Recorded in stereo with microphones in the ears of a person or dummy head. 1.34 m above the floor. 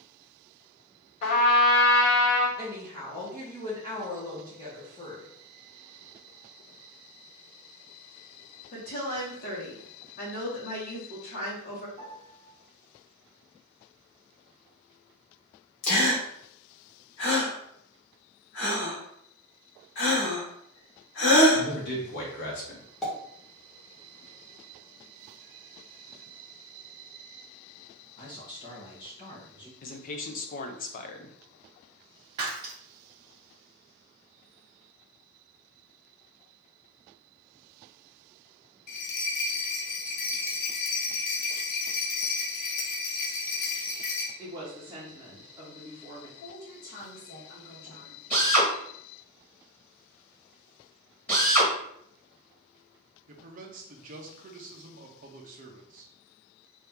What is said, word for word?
Anyhow, I'll give you an hour alone together first. Until I'm thirty, I know that my youth will triumph over... I never did quite grasp him. I saw starlight stars. Is a patient's scorn expired? It was the sentiment of the before me. Hold your tongue, said Uncle John. It permits the just criticism of public servants.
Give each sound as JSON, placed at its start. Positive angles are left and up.
{"t": 1.2, "sound": "a trumpet", "side_deg": 40, "distance_m": 2.0}
{"t": 2.6, "sound": "a woman speaking", "side_deg": 25, "distance_m": 1.3}
{"t": 8.7, "sound": "a woman speaking", "side_deg": 55, "distance_m": 1.9}
{"t": 12.0, "sound": "a piano", "side_deg": -30, "distance_m": 1.1}
{"t": 15.8, "sound": "a gasp", "side_deg": 65, "distance_m": 1.9}
{"t": 21.5, "sound": "a man speaking", "side_deg": 65, "distance_m": 1.3}
{"t": 23.0, "sound": "a pop", "side_deg": 5, "distance_m": 1.4}
{"t": 28.2, "sound": "a man speaking", "side_deg": 30, "distance_m": 1.1}
{"t": 29.8, "sound": "a man speaking", "side_deg": 45, "distance_m": 0.6}
{"t": 32.4, "sound": "breaking glass", "side_deg": -20, "distance_m": 0.8}
{"t": 38.9, "sound": "a bell", "side_deg": 45, "distance_m": 0.8}
{"t": 44.4, "sound": "a woman speaking", "side_deg": -10, "distance_m": 1.2}
{"t": 46.4, "sound": "a woman speaking", "side_deg": 60, "distance_m": 1.7}
{"t": 48.3, "sound": "a drill", "side_deg": 15, "distance_m": 2.0}
{"t": 53.3, "sound": "a man speaking", "side_deg": -40, "distance_m": 0.7}